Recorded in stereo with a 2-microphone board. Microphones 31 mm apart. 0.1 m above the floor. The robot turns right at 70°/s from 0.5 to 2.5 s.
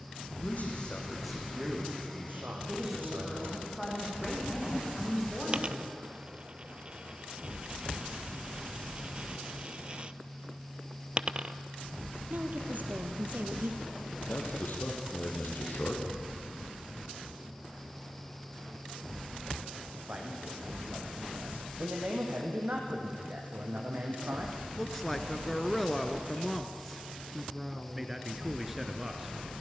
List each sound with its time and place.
0.4 s a man speaking: 130° left, 6 m; by 3.6 s 90° right, 6 m
2.6 s a woman speaking: centre (ahead or behind), 7.5 m
5.5 s a dropped coin: 30° right (ahead or behind), 0.6 m
12.3 s a woman speaking: 55° right (ahead or behind), 2.5 m
14.3 s a man speaking: 65° left (ahead or behind), 3 m
20.0 s a man speaking: 55° right (ahead or behind), 4.5 m
24.8 s a woman speaking: 5° left (ahead or behind), 1.2 m
27.9 s a man speaking: 5° right (ahead or behind), 1.3 m